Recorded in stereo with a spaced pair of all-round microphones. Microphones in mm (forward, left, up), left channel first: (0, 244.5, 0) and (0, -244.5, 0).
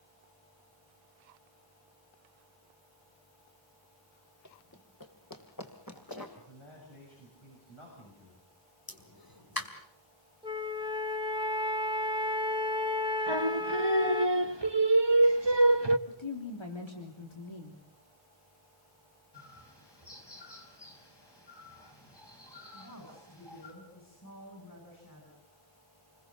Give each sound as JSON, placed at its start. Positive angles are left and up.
{"t": 4.5, "sound": "running footsteps", "side_deg": 35, "distance_m": 2.0}
{"t": 6.4, "sound": "a man speaking", "side_deg": 75, "distance_m": 7.0}
{"t": 8.9, "sound": "a pop", "side_deg": 45, "distance_m": 2.5}
{"t": 10.4, "sound": "a flute", "side_deg": -10, "distance_m": 1.6}
{"t": 13.3, "sound": "singing", "side_deg": -55, "distance_m": 1.4}
{"t": 16.1, "sound": "a woman speaking", "side_deg": 70, "distance_m": 3.0}
{"t": 19.3, "sound": "a bird", "side_deg": 55, "distance_m": 5.5}
{"t": 22.7, "sound": "a woman speaking", "side_deg": 40, "distance_m": 7.5}